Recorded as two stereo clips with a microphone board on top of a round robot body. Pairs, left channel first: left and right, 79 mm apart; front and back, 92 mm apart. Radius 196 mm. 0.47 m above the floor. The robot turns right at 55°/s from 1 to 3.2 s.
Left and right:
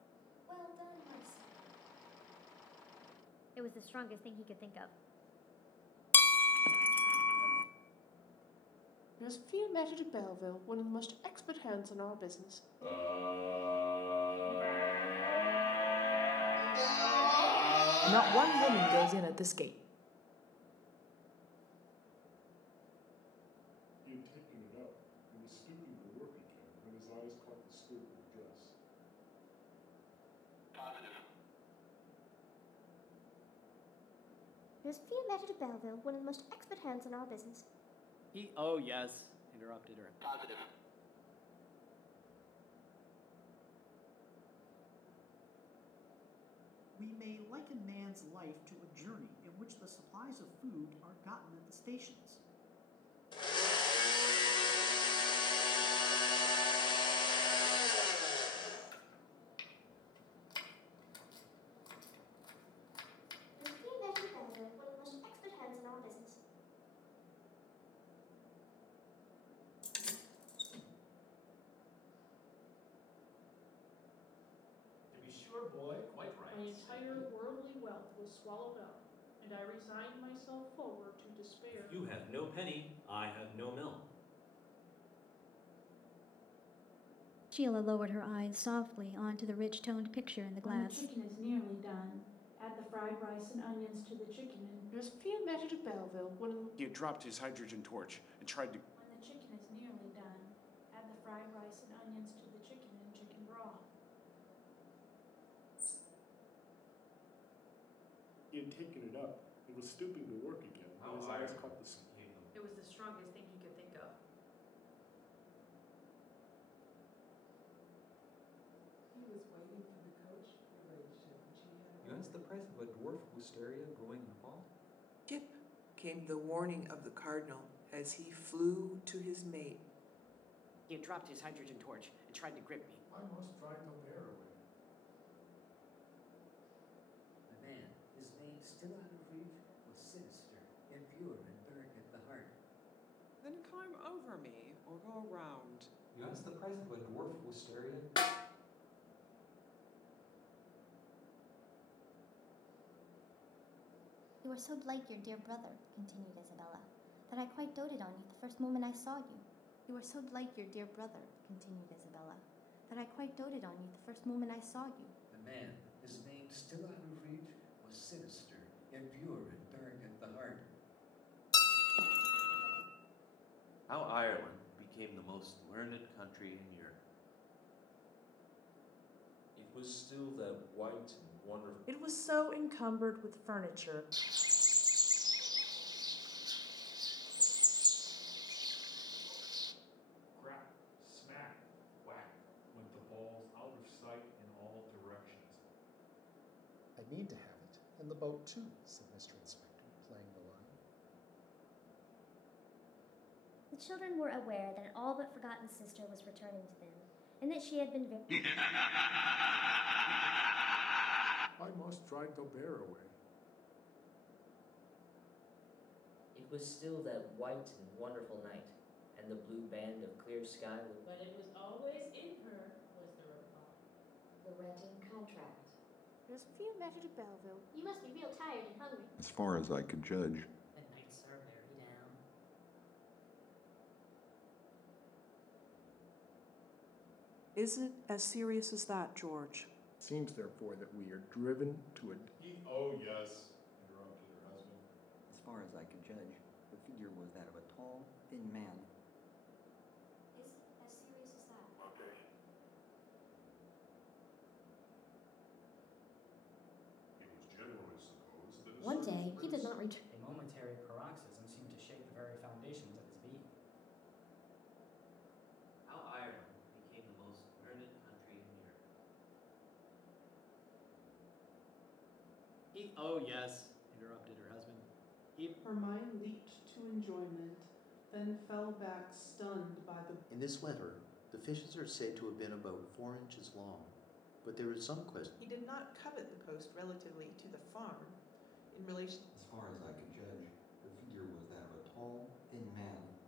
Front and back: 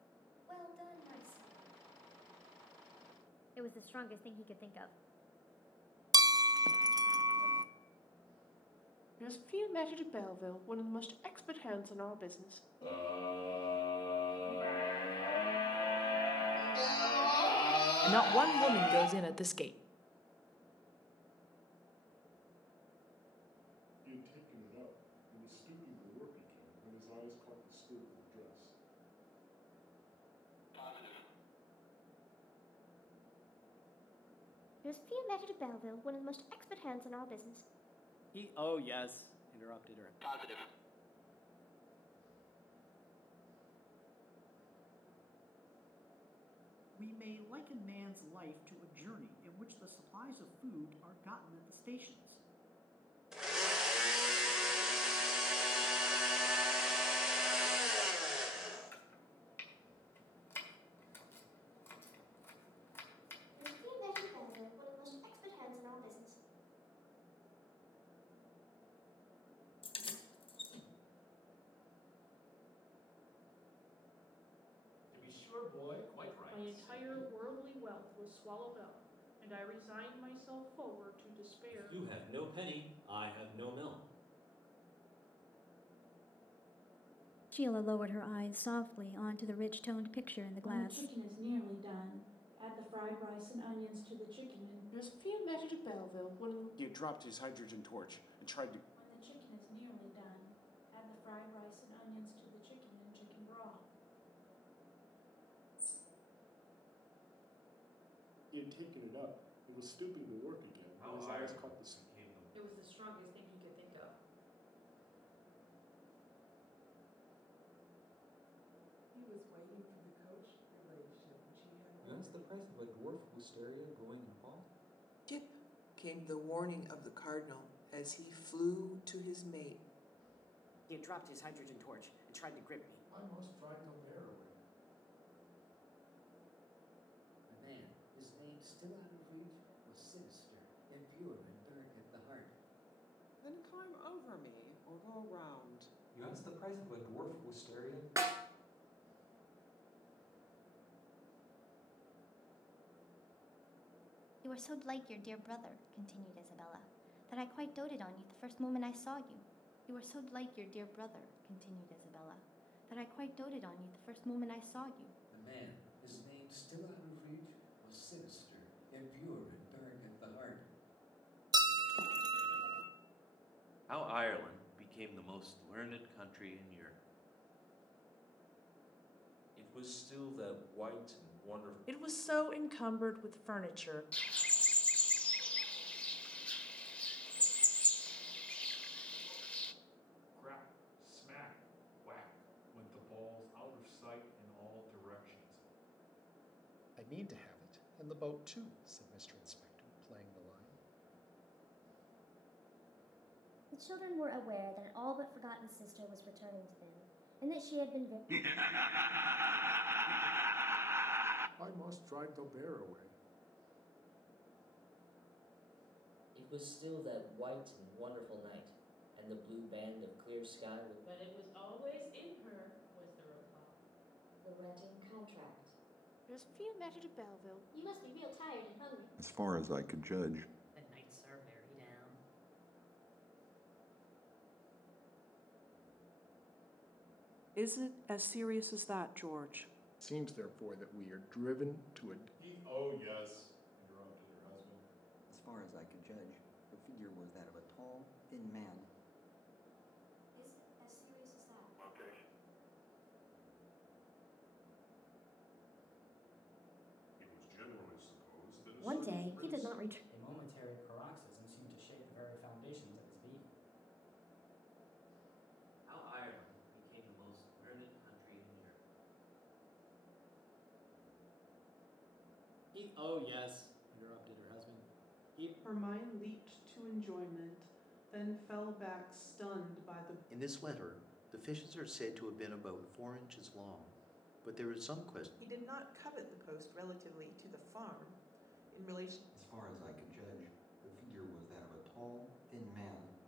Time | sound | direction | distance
0.5 | a woman speaking | 80° right | 5.5 m
3.6 | a woman speaking | 45° left | 0.8 m
6.1 | a bell | 145° left | 0.7 m
9.2 | a woman speaking | 75° left | 1.2 m
12.8 | a scream | 40° left | 5 m
18.0 | a woman speaking | 85° right | 0.9 m
24.0 | a man speaking | 110° left | 5 m
30.7 | a man speaking | 5° right | 3.5 m
34.8 | a woman speaking | 70° left | 0.8 m
38.3 | a man speaking | 45° right | 0.8 m
40.2 | a man speaking | 80° right | 0.9 m
47.0 | a man speaking | 125° right | 1.5 m
53.3 | a blender | 95° left | 2.5 m
58.9 | chopping | 65° left | 1.8 m
63.6 | a woman speaking | 125° left | 6 m
69.8 | keys jangling | 10° left | 1.5 m
75.1 | a man speaking | 35° left | 5 m
76.5 | a woman speaking | 105° left | 1.8 m
81.7 | a man speaking | 155° left | 3 m
87.5 | a woman speaking | 40° right | 0.8 m
90.6 | a woman speaking | 165° left | 2 m
94.9 | a woman speaking | 15° left | 2 m
96.8 | a man speaking | 5° left | 1.2 m
98.9 | a woman speaking | 15° left | 2.5 m
105.8 | a bird | 80° left | 4.5 m
108.5 | a man speaking | 150° left | 2 m
111.0 | a man speaking | 110° left | 5.5 m
112.5 | a woman speaking | 175° left | 3.5 m
119.1 | a woman speaking | 110° left | 4.5 m
122.0 | a man speaking | 170° left | 2 m
125.3 | a woman speaking | 30° right | 1.3 m
130.9 | a man speaking | 25° right | 1.4 m
133.1 | a man speaking | 135° left | 5.5 m
137.5 | a man speaking | 145° left | 3.5 m
143.4 | a woman speaking | straight ahead | 1.4 m
146.1 | a man speaking | 55° left | 5 m
148.2 | a snare drum | 120° left | 1.3 m
154.4 | a woman speaking | 80° right | 1.0 m
159.9 | a woman speaking | 65° left | 1.3 m
165.3 | a man speaking | 10° left | 3.5 m
171.5 | a bell | 135° left | 0.8 m
173.9 | a man speaking | 95° left | 1.6 m
179.6 | a man speaking | 90° left | 2.5 m
181.9 | a woman speaking | 85° right | 1.1 m
184.1 | a bird | 75° right | 0.8 m
190.3 | a man speaking | 95° left | 4.5 m
197.0 | a man speaking | 100° right | 0.9 m
203.7 | a woman speaking | 175° left | 1.0 m
208.3 | laughter | 175° left | 0.7 m
211.6 | a man speaking | 135° left | 1.2 m
216.3 | a man speaking | 165° left | 2.5 m
221.1 | a woman speaking | 75° left | 4 m
224.4 | a woman speaking | 160° left | 3 m
226.3 | a woman speaking | 80° right | 0.9 m
227.7 | a woman speaking | 10° right | 2 m
229.2 | a man speaking | 135° left | 0.8 m
230.7 | a man speaking | 100° left | 2.5 m
237.6 | a woman speaking | 125° right | 0.8 m
240.0 | a man speaking | 80° left | 1.0 m
242.4 | a man speaking | 120° left | 6 m
245.3 | a man speaking | 40° left | 1.7 m
250.3 | a woman speaking | 125° left | 6.5 m
251.8 | a man speaking | 90° left | 2 m
257.2 | a man speaking | 55° left | 4.5 m
258.8 | a woman speaking | 120° left | 1.5 m
260.1 | a man speaking | 10° left | 2.5 m
265.9 | a man speaking | 125° left | 6 m
272.7 | a man speaking | 170° right | 2 m
275.6 | a woman speaking | 80° left | 1.7 m
280.3 | a man speaking | 95° left | 1.6 m
285.4 | a woman speaking | 125° left | 1.7 m
289.3 | a man speaking | 95° left | 4.5 m